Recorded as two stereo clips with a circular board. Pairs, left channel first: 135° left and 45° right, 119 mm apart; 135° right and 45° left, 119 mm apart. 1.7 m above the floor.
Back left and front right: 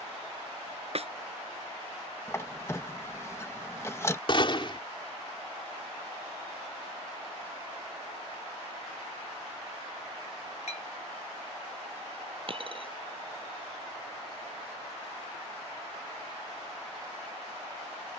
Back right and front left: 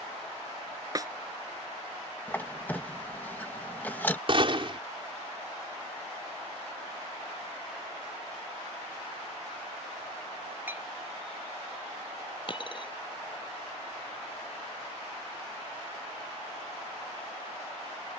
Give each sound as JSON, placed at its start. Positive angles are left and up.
{"t": 0.9, "sound": "a snare drum", "azimuth_deg": -15}
{"t": 2.3, "sound": "a squeak", "azimuth_deg": 170}
{"t": 4.3, "sound": "a gunshot", "azimuth_deg": 90}
{"t": 10.7, "sound": "a clink", "azimuth_deg": 120}
{"t": 12.5, "sound": "a dropped coin", "azimuth_deg": -85}